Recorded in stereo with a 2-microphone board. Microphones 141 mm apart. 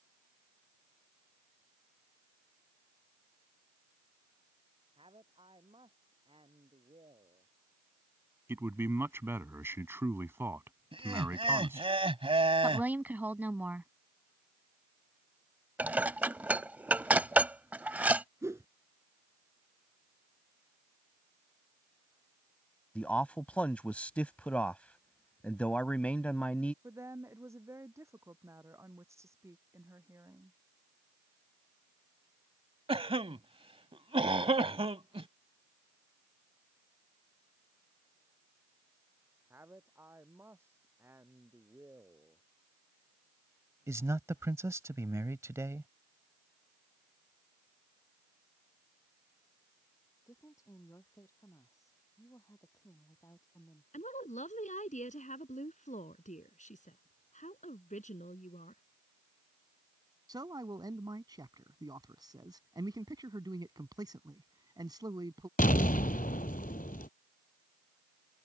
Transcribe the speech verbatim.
Have it I must and will. It would be much better, she truly thought, to marry Constance. But William could hold no more. The awful plunge was stiff put off, and though I remained on my knees, for them it was a very difficult matter on which to speak in her hearing. Have it I must and will. Is not the princess to be married today? Different in your fate from us. You will have a king without a minister. And what a lovely idea to have a blue floor, dear, she said. How original you are. So I will end my chapter, the authoress says, and we can picture her doing it complacently and slowly pull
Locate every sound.
5.0 s a man speaking: 40° right (ahead or behind)
8.5 s a man speaking: 15° right (ahead or behind)
10.9 s laughter: 40° right (ahead or behind)
12.6 s a woman speaking: 10° right (ahead or behind)
15.8 s dishes clattering: 10° right (ahead or behind)
18.4 s a whoosh: 20° right (ahead or behind)
22.9 s a man speaking: 10° left (ahead or behind)
26.8 s a woman speaking: 20° right (ahead or behind)
32.9 s a cough: 40° right (ahead or behind)
39.5 s a man speaking: 15° right (ahead or behind)
43.9 s a man speaking: 20° right (ahead or behind)
50.3 s a woman speaking: 25° left (ahead or behind)
53.9 s a woman speaking: 60° left (ahead or behind)
60.3 s a man speaking: 30° right (ahead or behind)
65.6 s an explosion: 85° left